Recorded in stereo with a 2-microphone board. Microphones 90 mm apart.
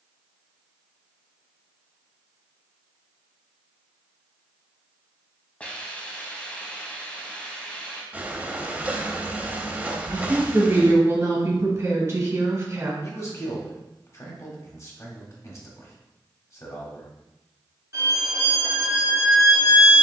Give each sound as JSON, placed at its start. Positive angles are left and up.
{"t": 5.6, "sound": "a hiss", "side_deg": 15, "distance_m": 0.8}
{"t": 8.1, "sound": "breathing", "side_deg": -15, "distance_m": 0.5}
{"t": 10.1, "sound": "a woman speaking", "side_deg": -35, "distance_m": 1.4}
{"t": 13.0, "sound": "a man speaking", "side_deg": 40, "distance_m": 1.1}
{"t": 17.9, "sound": "a violin", "side_deg": -35, "distance_m": 1.9}